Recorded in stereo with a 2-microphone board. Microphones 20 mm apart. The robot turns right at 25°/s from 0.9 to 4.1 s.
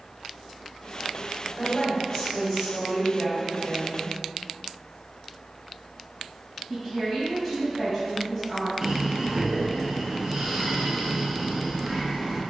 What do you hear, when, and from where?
1.6 s a woman speaking: 135° left, 1.6 m; by 4.1 s 165° right, 1.6 m
6.7 s a woman speaking: 5° right (ahead or behind), 1.8 m
8.8 s breathing: 25° right (ahead or behind), 0.6 m